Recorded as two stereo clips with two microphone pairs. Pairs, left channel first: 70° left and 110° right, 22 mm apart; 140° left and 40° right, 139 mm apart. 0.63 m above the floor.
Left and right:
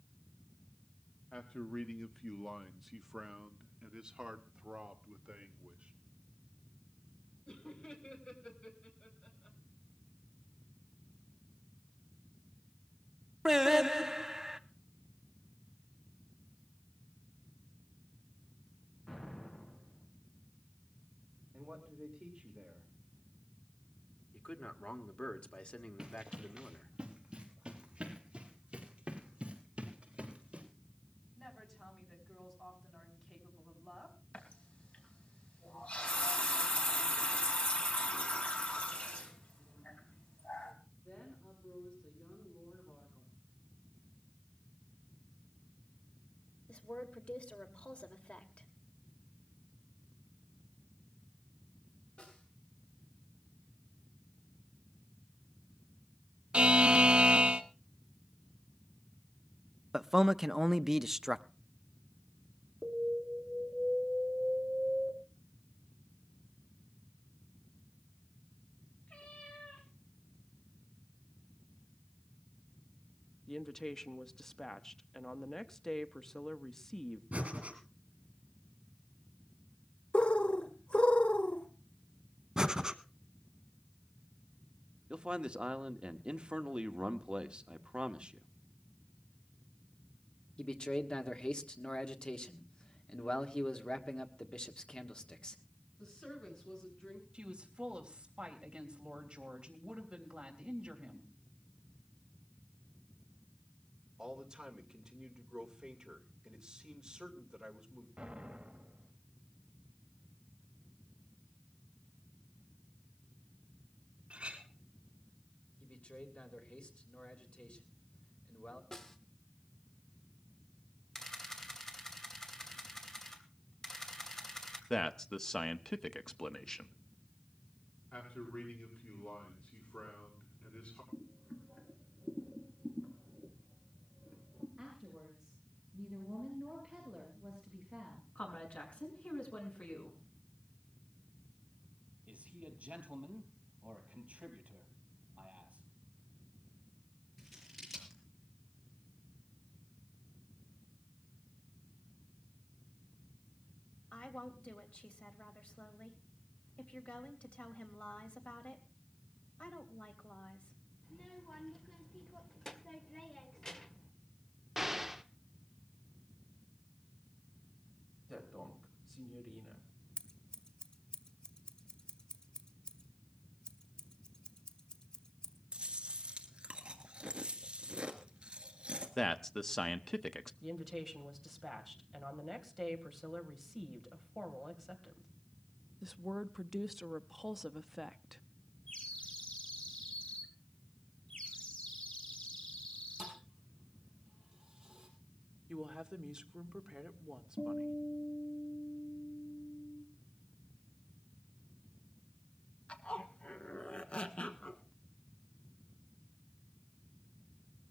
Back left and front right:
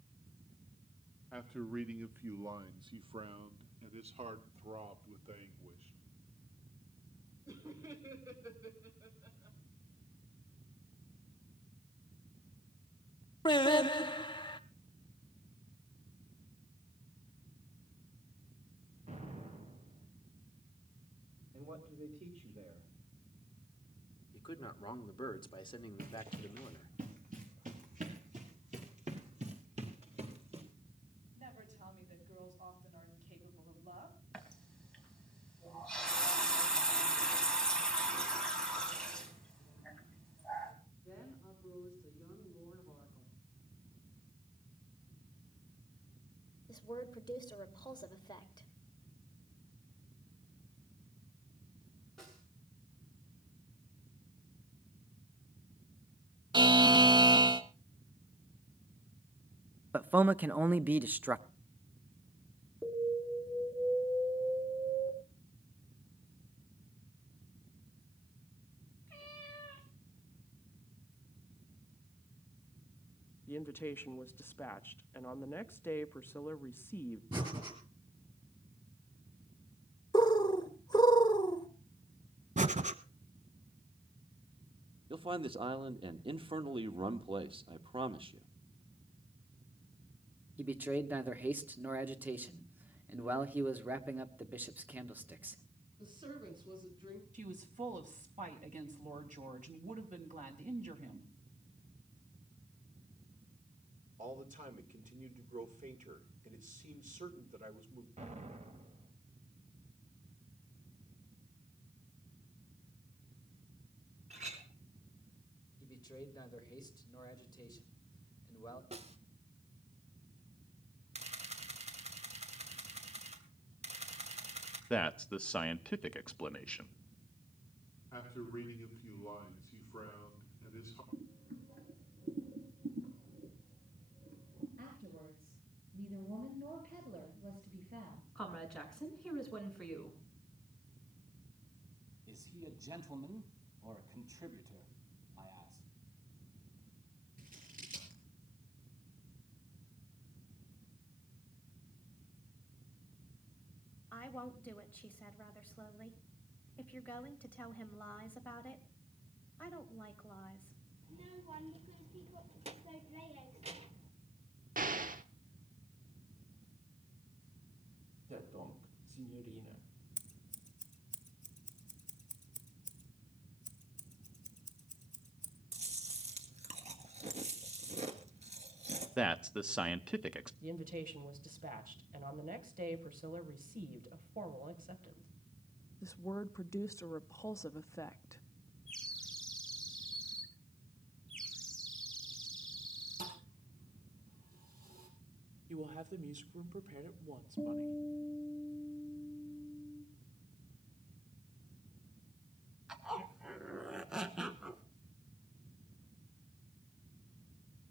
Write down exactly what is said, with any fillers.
After reading a few lines, he frowned, and his heart throbbed with anguish. And what do they teach you there? You could not wrong the birds by sending them back to the milliner. Never tell me that girls often are incapable of love. Then uprose the young Lord of Arkle. This word produced a repulsive effect. But Foma can only be destructive. The invitation was dispatched, and on the next day Priscilla received... You'll find this island an infernally run place, I promise you. He betrayed neither haste nor agitation, and while he was wrapping up the bishop's candlesticks... The servants was a drink... She was full of spite against Lord George and would have been glad to injure him. All the time it continued to grow fainter, and it seemed certain that I was moving. He betrayed neither haste nor agitation, and while... That's the scientific explanation. After reading a few lines, he frowned, and his heart... Afterwards, neither woman nor peddler was to be found. Comrade Jackson, here is one for you. Is he a gentleman or a contributor, I ask? I won't do it, she said rather slowly. If you're going to tell him lies about it, I don't like lies. No one, because people don't lay eggs. That donc, signorina. That's the scientific ex- The invitation was dispatched, and on the next day Priscilla received a formal acceptance. This word produced a repulsive effect. You will have the music room prepared at once, Bunny.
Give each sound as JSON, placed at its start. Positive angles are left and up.
{"t": 1.3, "sound": "a man speaking", "azimuth_deg": 60, "distance_m": 0.9}
{"t": 7.5, "sound": "laughter", "azimuth_deg": 25, "distance_m": 4.5}
{"t": 13.4, "sound": "singing", "azimuth_deg": -175, "distance_m": 0.7}
{"t": 19.1, "sound": "an explosion", "azimuth_deg": -5, "distance_m": 4.5}
{"t": 21.5, "sound": "a man speaking", "azimuth_deg": -70, "distance_m": 2.5}
{"t": 24.3, "sound": "a man speaking", "azimuth_deg": 85, "distance_m": 1.5}
{"t": 26.0, "sound": "running footsteps", "azimuth_deg": -50, "distance_m": 4.0}
{"t": 31.4, "sound": "a woman speaking", "azimuth_deg": -10, "distance_m": 5.5}
{"t": 34.3, "sound": "a running tap", "azimuth_deg": 55, "distance_m": 3.0}
{"t": 41.0, "sound": "a woman speaking", "azimuth_deg": 50, "distance_m": 7.0}
{"t": 46.7, "sound": "a woman speaking", "azimuth_deg": 80, "distance_m": 2.0}
{"t": 52.2, "sound": "a snare drum", "azimuth_deg": 55, "distance_m": 6.5}
{"t": 56.5, "sound": "a buzzer", "azimuth_deg": -90, "distance_m": 0.9}
{"t": 59.9, "sound": "a man speaking", "azimuth_deg": -90, "distance_m": 0.5}
{"t": 62.8, "sound": "an alarm", "azimuth_deg": -120, "distance_m": 2.0}
{"t": 69.1, "sound": "a cat meowing", "azimuth_deg": 65, "distance_m": 6.0}
{"t": 73.5, "sound": "a woman speaking", "azimuth_deg": 95, "distance_m": 0.8}
{"t": 77.3, "sound": "breathing", "azimuth_deg": -100, "distance_m": 3.5}
{"t": 80.1, "sound": "a bird", "azimuth_deg": 80, "distance_m": 1.6}
{"t": 82.6, "sound": "breathing", "azimuth_deg": -60, "distance_m": 0.9}
{"t": 85.1, "sound": "a man speaking", "azimuth_deg": -85, "distance_m": 1.1}
{"t": 90.6, "sound": "a man speaking", "azimuth_deg": 35, "distance_m": 1.5}
{"t": 96.0, "sound": "a woman speaking", "azimuth_deg": 15, "distance_m": 9.0}
{"t": 97.3, "sound": "a woman speaking", "azimuth_deg": -65, "distance_m": 3.0}
{"t": 104.2, "sound": "a man speaking", "azimuth_deg": -55, "distance_m": 2.5}
{"t": 108.2, "sound": "an explosion", "azimuth_deg": -75, "distance_m": 1.6}
{"t": 114.3, "sound": "a clink", "azimuth_deg": -75, "distance_m": 3.5}
{"t": 115.8, "sound": "a man speaking", "azimuth_deg": 80, "distance_m": 3.0}
{"t": 118.9, "sound": "a snare drum", "azimuth_deg": 0, "distance_m": 1.4}
{"t": 121.2, "sound": "a camera shutter", "azimuth_deg": 0, "distance_m": 2.5}
{"t": 124.9, "sound": "a man speaking", "azimuth_deg": 70, "distance_m": 0.8}
{"t": 128.1, "sound": "a man speaking", "azimuth_deg": 70, "distance_m": 6.0}
{"t": 131.1, "sound": "boiling", "azimuth_deg": -30, "distance_m": 3.0}
{"t": 134.8, "sound": "a woman speaking", "azimuth_deg": -35, "distance_m": 9.0}
{"t": 138.3, "sound": "a woman speaking", "azimuth_deg": 55, "distance_m": 6.5}
{"t": 142.3, "sound": "a man speaking", "azimuth_deg": -105, "distance_m": 3.5}
{"t": 147.4, "sound": "scissors", "azimuth_deg": -20, "distance_m": 6.0}
{"t": 154.1, "sound": "a woman speaking", "azimuth_deg": 60, "distance_m": 3.0}
{"t": 161.0, "sound": "a child speaking", "azimuth_deg": 5, "distance_m": 2.0}
{"t": 164.8, "sound": "an explosion", "azimuth_deg": -35, "distance_m": 0.9}
{"t": 168.3, "sound": "a woman speaking", "azimuth_deg": -5, "distance_m": 3.5}
{"t": 170.2, "sound": "scissors", "azimuth_deg": 110, "distance_m": 1.7}
{"t": 175.7, "sound": "chewing", "azimuth_deg": -75, "distance_m": 1.6}
{"t": 179.2, "sound": "a man speaking", "azimuth_deg": 35, "distance_m": 0.8}
{"t": 180.6, "sound": "a woman speaking", "azimuth_deg": -25, "distance_m": 3.0}
{"t": 186.0, "sound": "a woman speaking", "azimuth_deg": 180, "distance_m": 0.6}
{"t": 188.9, "sound": "a bird", "azimuth_deg": 55, "distance_m": 9.5}
{"t": 193.2, "sound": "a thud", "azimuth_deg": -45, "distance_m": 4.5}
{"t": 195.7, "sound": "a woman speaking", "azimuth_deg": -60, "distance_m": 1.5}
{"t": 197.6, "sound": "a guitar", "azimuth_deg": 45, "distance_m": 7.5}
{"t": 202.9, "sound": "a zipper", "azimuth_deg": 45, "distance_m": 1.2}